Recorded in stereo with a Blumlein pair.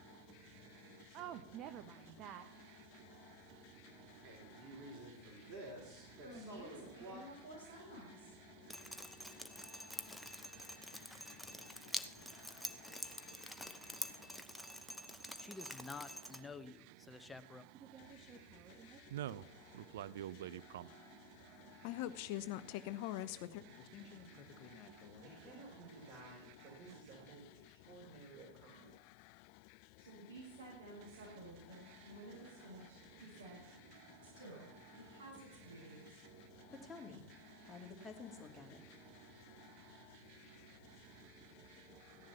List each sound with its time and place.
1.1 s a woman speaking: 35° right, 0.8 m
4.2 s a man speaking: 35° right, 4.5 m
6.2 s a woman speaking: 65° right, 7 m
8.7 s dripping: 5° left, 0.8 m
15.4 s a man speaking: 10° left, 0.9 m
17.7 s a woman speaking: 30° right, 1.7 m
19.1 s a man speaking: 55° right, 0.6 m
21.8 s a woman speaking: 45° left, 0.5 m
23.7 s a man speaking: 35° left, 1.6 m
25.2 s a woman speaking: 40° right, 4 m
30.0 s a woman speaking: 60° right, 5 m
34.2 s a woman speaking: 55° right, 8 m
36.7 s a woman speaking: 15° left, 2.5 m